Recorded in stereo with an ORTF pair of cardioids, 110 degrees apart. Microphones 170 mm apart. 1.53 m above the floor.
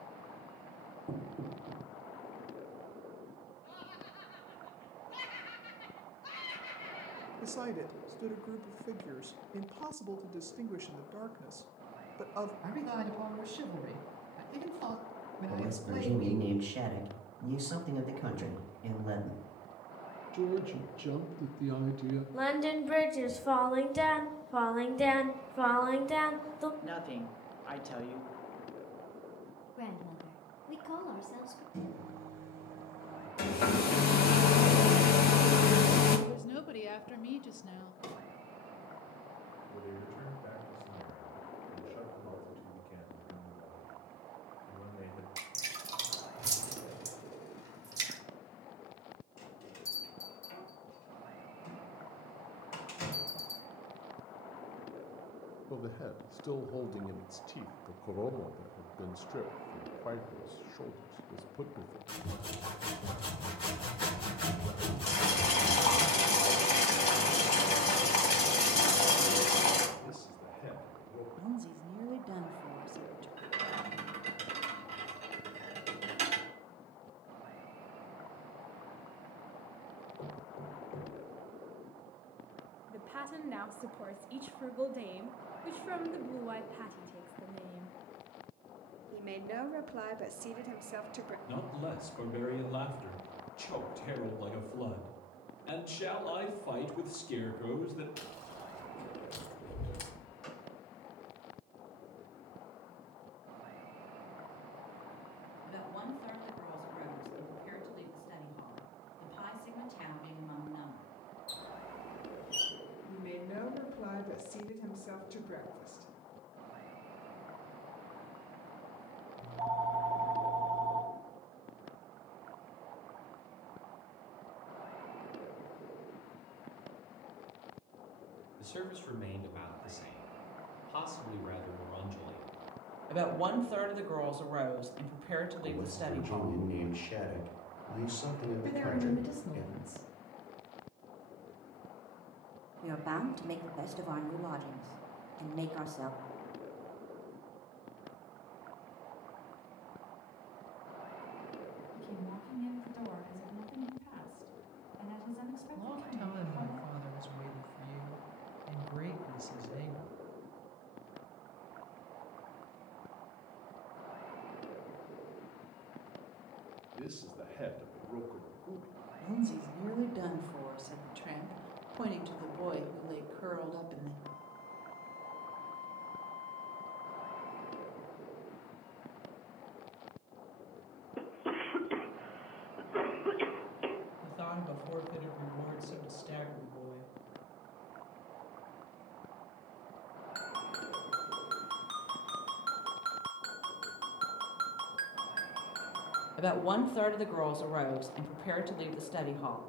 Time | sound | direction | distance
1.1 | knocking | 30° right | 1.0 m
3.6 | laughter | 30° left | 1.4 m
7.4 | a woman speaking | 15° right | 0.5 m
12.6 | a man speaking | 65° right | 0.9 m
15.5 | a man speaking | 45° right | 1.1 m
20.3 | a woman speaking | 60° right | 0.6 m
22.3 | singing | straight ahead | 0.7 m
26.8 | a woman speaking | 5° left | 0.9 m
29.8 | a woman speaking | 50° left | 0.7 m
31.7 | a microwave | 15° right | 1.4 m
33.4 | a hair dryer | 65° left | 1.1 m
36.3 | a woman speaking | 50° left | 0.5 m
38.0 | a drawer | 50° left | 1.9 m
39.7 | a man speaking | 40° left | 1.6 m
45.4 | dripping | 20° right | 1.2 m
49.4 | a bell | 55° left | 1.9 m
55.7 | a man speaking | 20° left | 0.5 m
62.1 | sawing | 30° left | 1.4 m
65.1 | boiling | 45° left | 1.8 m
70.0 | a man speaking | 55° left | 1.7 m
71.4 | a woman speaking | 30° right | 0.5 m
73.4 | a rattle | 40° right | 0.8 m
80.2 | knocking | 55° left | 1.7 m
82.9 | a woman speaking | 10° right | 0.6 m
89.1 | a woman speaking | 60° right | 0.6 m
91.5 | a man speaking | 65° left | 1.5 m
98.2 | chewing | 55° left | 2 m
100.4 | a gunshot | 5° left | 1.3 m
105.7 | a woman speaking | 60° left | 1.9 m
111.5 | a squeak | 55° left | 2 m
113.1 | a woman speaking | 65° left | 1.4 m
119.4 | a phone ringing | 40° right | 1.3 m
128.6 | a man speaking | 50° left | 1.7 m
133.1 | a woman speaking | 35° right | 1.2 m
135.6 | a man speaking | 55° left | 1.7 m
138.6 | a woman speaking | 40° left | 0.9 m
142.8 | a woman speaking | 20° right | 1.0 m
151.9 | a woman speaking | 60° left | 1.9 m
155.8 | a woman speaking | 55° right | 1.0 m
166.9 | a man speaking | 5° right | 1.1 m
169.2 | a woman speaking | 30° right | 1.0 m
174.2 | a flute | 55° left | 2 m
181.2 | a cough | straight ahead | 0.6 m
184.2 | a woman speaking | 40° left | 1.7 m
190.3 | a ringtone | 25° right | 1.5 m
196.4 | a woman speaking | 30° left | 0.8 m